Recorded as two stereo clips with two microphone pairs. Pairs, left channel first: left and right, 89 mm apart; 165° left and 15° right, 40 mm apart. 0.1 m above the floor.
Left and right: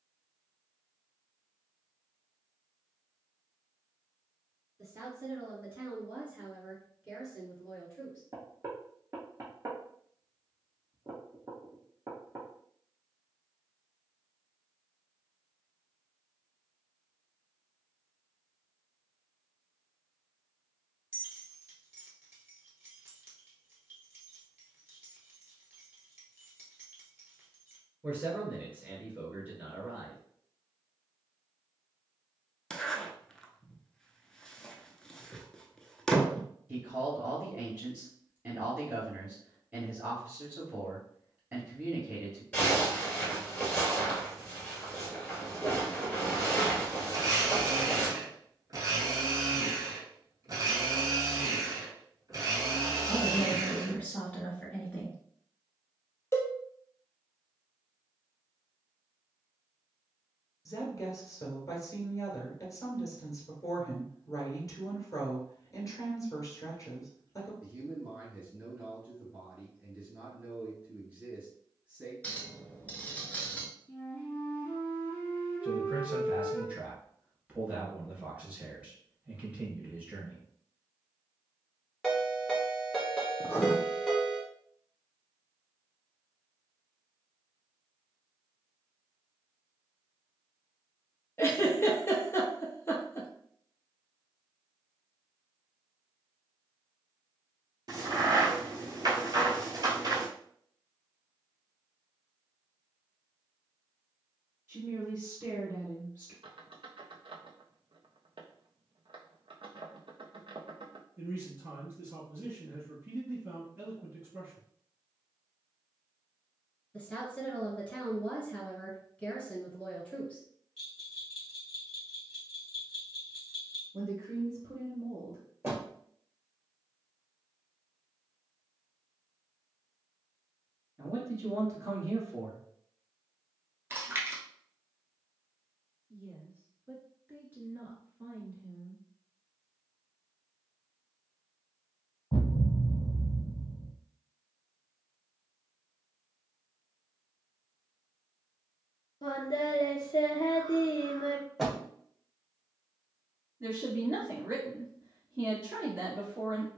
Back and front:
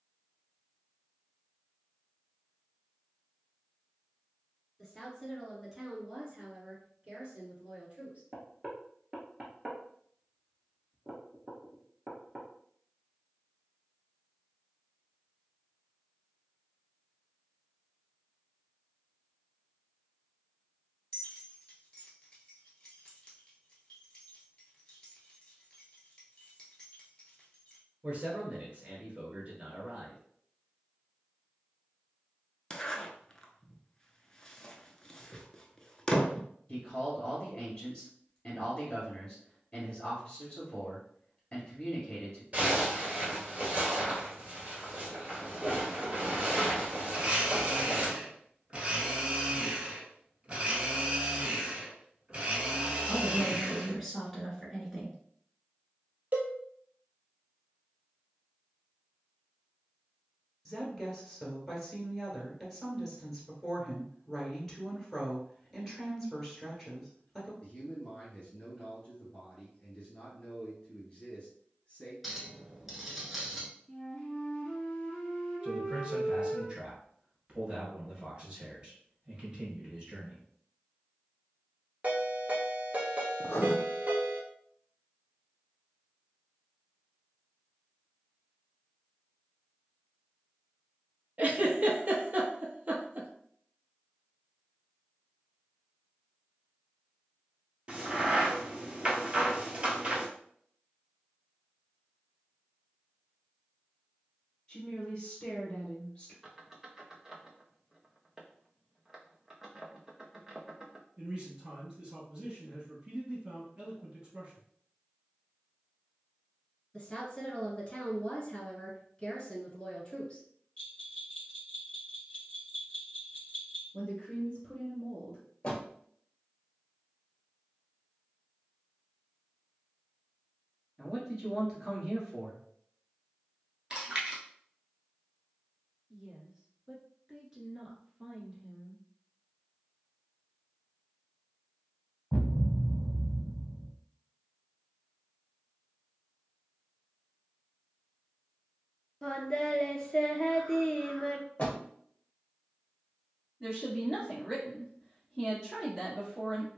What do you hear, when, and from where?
4.8 s a woman speaking: 110° right, 1.8 m; by 8.2 s 20° left, 1.9 m
8.3 s knocking: 80° right, 1.1 m
21.1 s keys jangling: 140° right, 1.2 m
28.0 s a man speaking: 40° right, 1.3 m
32.7 s a zipper: 155° left, 0.6 m
36.7 s a man speaking: 135° right, 1.8 m
42.5 s a zipper: 25° left, 1.5 m
47.1 s a blender: 65° right, 1.4 m
53.1 s a woman speaking: 80° left, 1.5 m
56.3 s a cowbell: 30° left, 0.6 m
60.6 s a woman speaking: 75° left, 1.5 m
67.6 s a man speaking: 155° right, 1.9 m
72.2 s a clink: 60° left, 0.8 m
73.9 s a flute: 125° left, 1.4 m
75.6 s a man speaking: 40° right, 1.6 m
82.0 s a ringtone: 15° left, 1.2 m
83.4 s writing: 150° left, 0.5 m
91.4 s a giggle: 30° left, 0.8 m
97.9 s a crack: 70° right, 0.9 m
104.7 s a woman speaking: 145° right, 1.9 m
106.4 s a squeak: 95° right, 0.6 m
111.2 s a man speaking: 60° right, 2.0 m
116.9 s a woman speaking: 145° left, 1.4 m
120.8 s a bell: 175° left, 1.7 m
123.9 s a woman speaking: 145° right, 1.8 m
125.6 s a door slam: 145° right, 1.2 m
131.0 s a man speaking: 95° right, 1.5 m
133.9 s chewing: 60° right, 1.1 m
136.1 s a woman speaking: 75° right, 1.1 m
142.3 s a thud: 95° left, 1.3 m
149.2 s singing: 100° left, 0.7 m
151.6 s a door slam: straight behind, 1.0 m
153.6 s a woman speaking: 100° right, 1.6 m